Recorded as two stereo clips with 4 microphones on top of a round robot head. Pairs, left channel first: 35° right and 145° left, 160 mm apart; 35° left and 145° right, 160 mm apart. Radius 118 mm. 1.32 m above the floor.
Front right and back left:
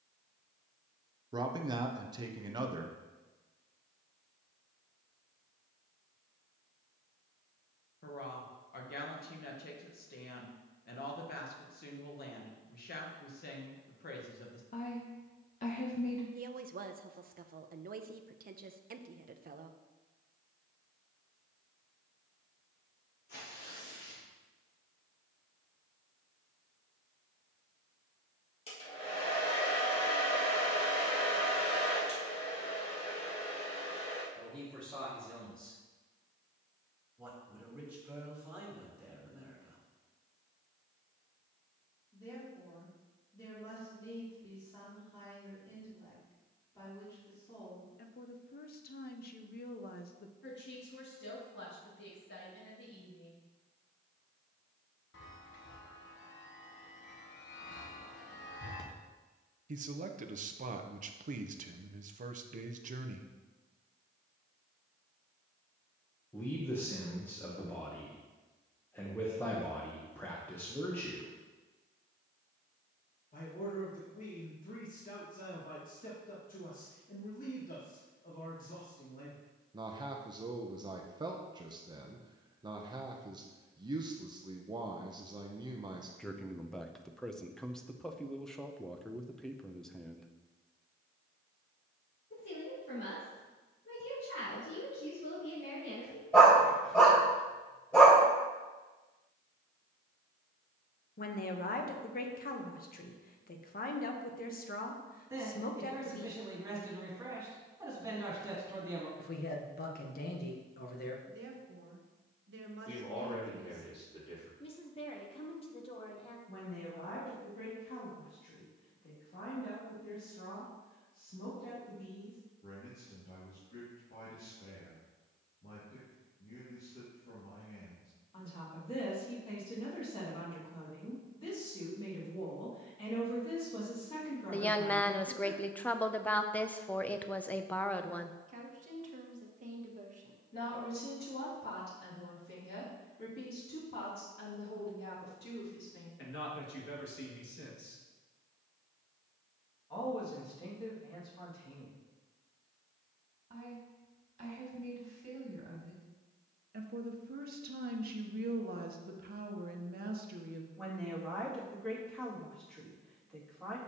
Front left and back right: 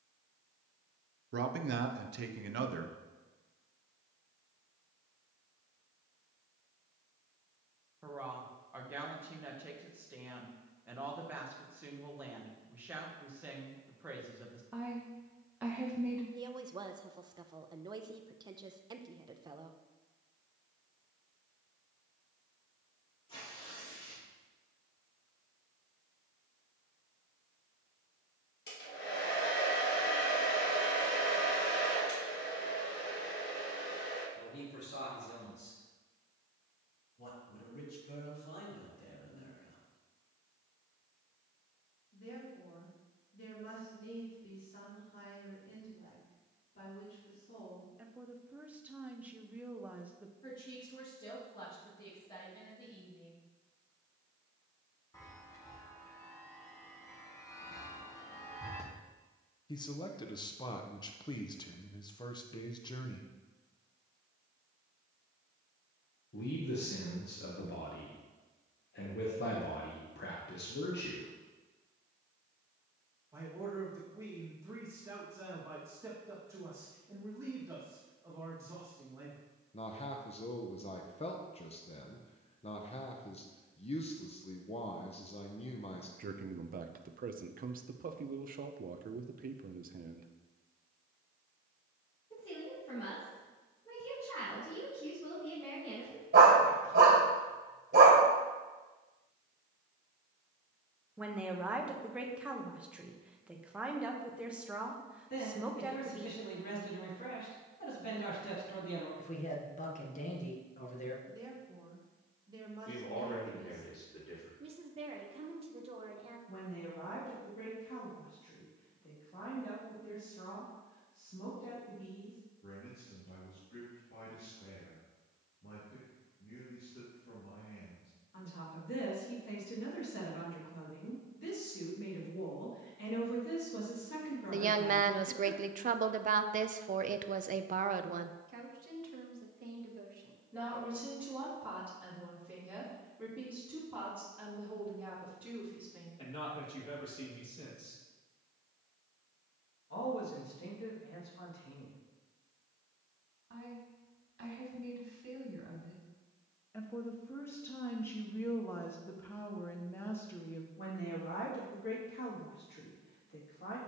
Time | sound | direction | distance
1.3 | a man speaking | 150° right | 0.6 m
8.0 | a woman speaking | 65° right | 1.2 m
14.7 | a woman speaking | 65° right | 0.8 m
16.4 | a woman speaking | 155° left | 0.6 m
23.3 | tearing paper | 25° right | 3 m
28.7 | a hair dryer | 20° left | 1.8 m
34.4 | a man speaking | 50° left | 3 m
37.2 | a man speaking | 65° left | 3 m
42.1 | a woman speaking | 30° left | 3 m
48.0 | a woman speaking | 65° right | 0.7 m
50.4 | a woman speaking | 30° right | 2.5 m
55.1 | a chime | 35° right | 0.9 m
59.7 | a man speaking | 100° left | 0.6 m
66.3 | a man speaking | 40° left | 0.9 m
73.3 | a man speaking | 70° right | 1.8 m
79.7 | a man speaking | 85° left | 0.7 m
86.2 | a man speaking | 120° right | 0.6 m
92.3 | a woman speaking | 25° right | 3.5 m
96.3 | a dog barking | 115° right | 1.9 m
101.2 | a woman speaking | 60° right | 1.0 m
105.3 | a man speaking | 75° left | 2.5 m
109.2 | a man speaking | 10° right | 1.1 m
111.3 | a woman speaking | 150° left | 1.2 m
112.8 | a man speaking | 20° left | 3 m
114.6 | a woman speaking | 90° right | 0.8 m
116.5 | a woman speaking | 10° right | 1.9 m
122.6 | a man speaking | 5° left | 1.9 m
128.3 | a woman speaking | 25° left | 2.5 m
134.5 | a woman speaking | 115° right | 0.5 m
138.5 | a woman speaking | 175° right | 1.3 m
140.5 | a woman speaking | 65° right | 3 m
146.2 | a man speaking | 25° right | 2.0 m
149.9 | a man speaking | 25° left | 2 m
153.5 | a woman speaking | 170° right | 1.9 m
156.7 | a woman speaking | 115° left | 0.9 m
160.8 | a woman speaking | 50° left | 2.5 m